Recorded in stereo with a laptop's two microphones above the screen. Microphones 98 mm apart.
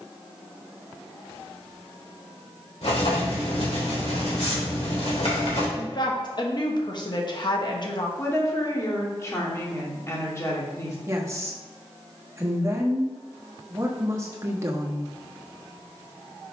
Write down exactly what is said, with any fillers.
In fact, a new personage had entered Auckland. Whenever you're charming and energetic, these Yes. And then what must be done?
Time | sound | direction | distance
2.8 | writing | 85° left | 2.5 m
5.8 | a woman speaking | 45° left (ahead or behind) | 1.2 m
8.2 | a woman speaking | 30° left (ahead or behind) | 2.5 m
11.1 | a woman speaking | 25° right (ahead or behind) | 1.4 m